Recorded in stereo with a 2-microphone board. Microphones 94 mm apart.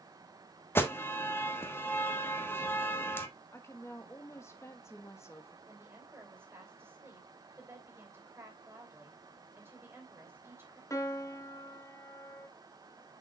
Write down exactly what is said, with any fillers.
I can now almost fancy myself. When the emperor was fast asleep, the bed began to crack loudly, and to the empress each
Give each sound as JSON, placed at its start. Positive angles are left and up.
{"t": 0.8, "sound": "an alarm", "side_deg": 25, "distance_m": 1.4}
{"t": 3.5, "sound": "a woman speaking", "side_deg": 25, "distance_m": 1.2}
{"t": 5.7, "sound": "a woman speaking", "side_deg": -25, "distance_m": 3.5}
{"t": 10.9, "sound": "a piano", "side_deg": 35, "distance_m": 1.2}